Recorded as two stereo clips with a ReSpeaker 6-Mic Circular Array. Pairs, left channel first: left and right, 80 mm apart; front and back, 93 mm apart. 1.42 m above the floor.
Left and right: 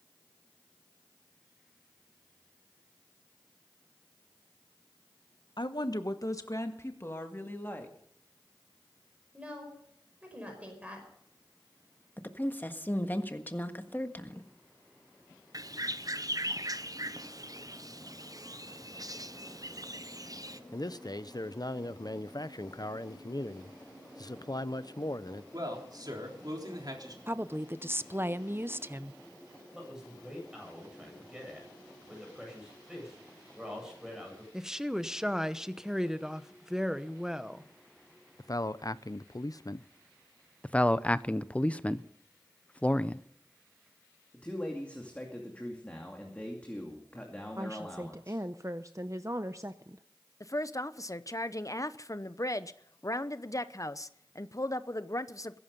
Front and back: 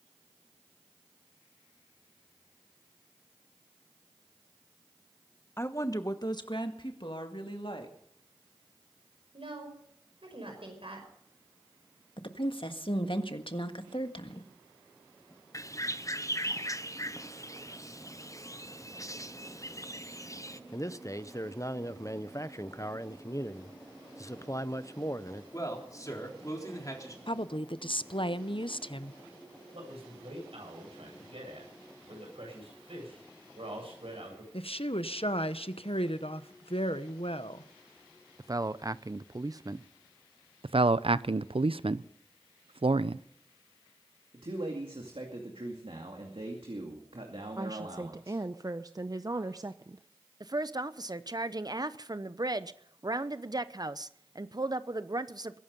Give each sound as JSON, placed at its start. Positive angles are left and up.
{"t": 5.6, "sound": "a woman speaking", "azimuth_deg": 65, "distance_m": 1.0}
{"t": 9.3, "sound": "a woman speaking", "azimuth_deg": -165, "distance_m": 5.0}
{"t": 12.2, "sound": "a woman speaking", "azimuth_deg": 25, "distance_m": 1.5}
{"t": 15.5, "sound": "a bird", "azimuth_deg": -50, "distance_m": 0.6}
{"t": 20.7, "sound": "a man speaking", "azimuth_deg": 55, "distance_m": 0.8}
{"t": 25.5, "sound": "a man speaking", "azimuth_deg": -55, "distance_m": 3.5}
{"t": 27.3, "sound": "a woman speaking", "azimuth_deg": -25, "distance_m": 0.7}
{"t": 29.7, "sound": "a man speaking", "azimuth_deg": -175, "distance_m": 9.0}
{"t": 34.5, "sound": "a woman speaking", "azimuth_deg": -5, "distance_m": 0.9}
{"t": 38.4, "sound": "a man speaking", "azimuth_deg": 130, "distance_m": 0.6}
{"t": 40.6, "sound": "a man speaking", "azimuth_deg": 165, "distance_m": 0.6}
{"t": 44.3, "sound": "a man speaking", "azimuth_deg": 165, "distance_m": 2.5}
{"t": 47.6, "sound": "a woman speaking", "azimuth_deg": -135, "distance_m": 0.6}
{"t": 50.4, "sound": "a woman speaking", "azimuth_deg": 135, "distance_m": 0.8}